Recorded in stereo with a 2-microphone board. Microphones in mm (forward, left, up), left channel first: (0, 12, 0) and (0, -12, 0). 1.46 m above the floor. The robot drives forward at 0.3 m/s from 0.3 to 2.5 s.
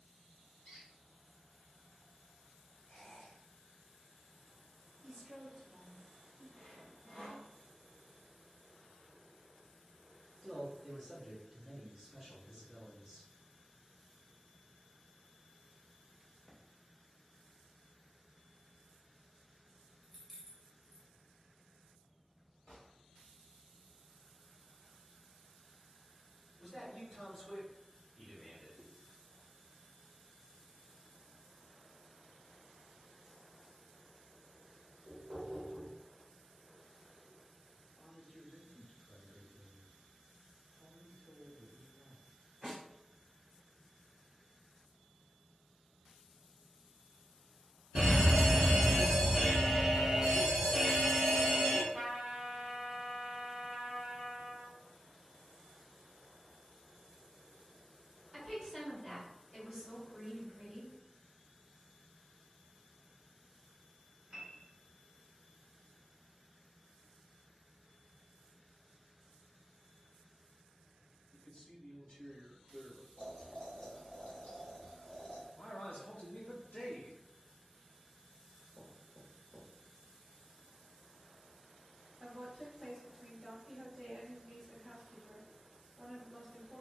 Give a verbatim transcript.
His throat Still, they were subject to many special disabilities. Was that you, Tom Swift? He demanded. How was your written to everything? How many told that you lost? I picked some of that. It was so green and pretty. You can see the interior clearly. Myra's haunted me for days. Of what took place between Don Quixote and his niece and housekeeper, one of the most important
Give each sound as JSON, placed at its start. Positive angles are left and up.
{"t": 0.7, "sound": "a squeak", "side_deg": 45, "distance_m": 1.1}
{"t": 2.9, "sound": "a squeak", "side_deg": 40, "distance_m": 1.5}
{"t": 5.0, "sound": "a woman speaking", "side_deg": -5, "distance_m": 1.0}
{"t": 6.5, "sound": "sawing", "side_deg": 35, "distance_m": 1.1}
{"t": 10.4, "sound": "a man speaking", "side_deg": 10, "distance_m": 0.9}
{"t": 16.2, "sound": "a crack", "side_deg": 30, "distance_m": 0.6}
{"t": 20.0, "sound": "keys jangling", "side_deg": -10, "distance_m": 0.8}
{"t": 22.7, "sound": "a gunshot", "side_deg": 75, "distance_m": 0.9}
{"t": 26.6, "sound": "a man speaking", "side_deg": 0, "distance_m": 2.0}
{"t": 28.8, "sound": "a whoosh", "side_deg": 25, "distance_m": 0.6}
{"t": 35.1, "sound": "knocking", "side_deg": -50, "distance_m": 1.0}
{"t": 38.0, "sound": "a man speaking", "side_deg": 75, "distance_m": 1.2}
{"t": 42.6, "sound": "a snare drum", "side_deg": -15, "distance_m": 1.9}
{"t": 48.0, "sound": "a fire alarm", "side_deg": 0, "distance_m": 1.3}
{"t": 51.9, "sound": "a trumpet", "side_deg": -5, "distance_m": 1.1}
{"t": 58.3, "sound": "a woman speaking", "side_deg": -5, "distance_m": 2.0}
{"t": 64.3, "sound": "a piano", "side_deg": -35, "distance_m": 0.8}
{"t": 71.3, "sound": "a man speaking", "side_deg": 40, "distance_m": 1.2}
{"t": 73.2, "sound": "boiling", "side_deg": 40, "distance_m": 1.6}
{"t": 75.6, "sound": "a man speaking", "side_deg": 65, "distance_m": 0.6}
{"t": 78.8, "sound": "knocking", "side_deg": -50, "distance_m": 1.1}
{"t": 82.2, "sound": "a woman speaking", "side_deg": 10, "distance_m": 1.3}